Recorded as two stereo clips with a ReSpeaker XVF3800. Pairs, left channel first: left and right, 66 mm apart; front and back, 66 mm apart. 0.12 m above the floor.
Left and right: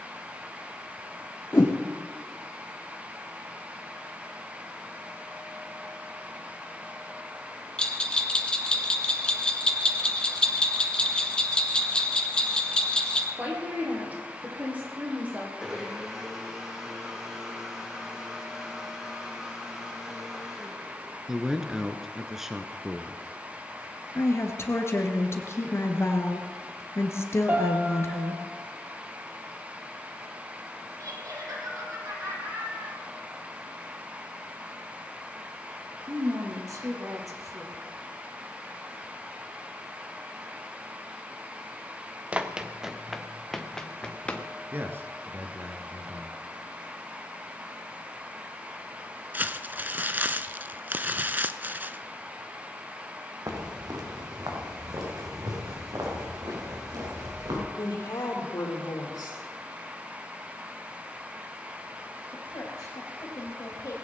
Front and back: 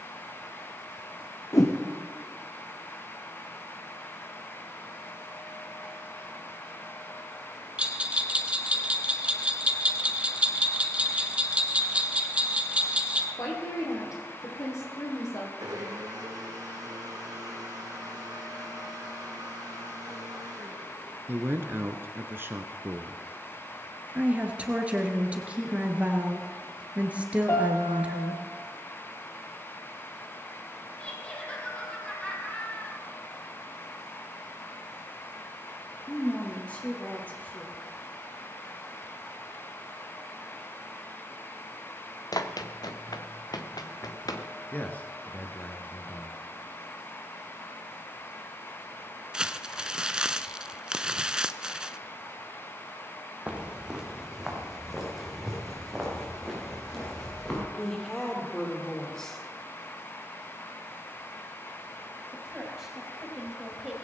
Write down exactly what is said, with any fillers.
Quite wearied out, the prince threw himself He went out at the shop door. I have tortured her to keep my vow, and still I want her. You know me too well to fear. Yes, the dead lad went on. Then he had heard a voice. The perch had quickened their pace.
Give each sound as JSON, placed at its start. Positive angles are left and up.
{"t": 1.5, "sound": "a whoosh", "azimuth_deg": 35, "distance_m": 2.0}
{"t": 7.8, "sound": "a bell", "azimuth_deg": 140, "distance_m": 1.4}
{"t": 13.4, "sound": "a woman speaking", "azimuth_deg": -25, "distance_m": 5.5}
{"t": 15.6, "sound": "a blender", "azimuth_deg": -175, "distance_m": 4.0}
{"t": 21.3, "sound": "a man speaking", "azimuth_deg": -170, "distance_m": 1.3}
{"t": 24.1, "sound": "a woman speaking", "azimuth_deg": 120, "distance_m": 1.9}
{"t": 27.5, "sound": "a piano", "azimuth_deg": -30, "distance_m": 3.0}
{"t": 31.0, "sound": "laughter", "azimuth_deg": -70, "distance_m": 3.5}
{"t": 36.1, "sound": "a woman speaking", "azimuth_deg": -65, "distance_m": 4.0}
{"t": 42.3, "sound": "running footsteps", "azimuth_deg": -20, "distance_m": 1.5}
{"t": 44.7, "sound": "a man speaking", "azimuth_deg": -50, "distance_m": 1.6}
{"t": 49.3, "sound": "crumpling", "azimuth_deg": -115, "distance_m": 0.5}
{"t": 53.5, "sound": "footsteps", "azimuth_deg": -105, "distance_m": 3.5}
{"t": 57.8, "sound": "a woman speaking", "azimuth_deg": 80, "distance_m": 4.0}
{"t": 62.3, "sound": "a woman speaking", "azimuth_deg": 100, "distance_m": 4.0}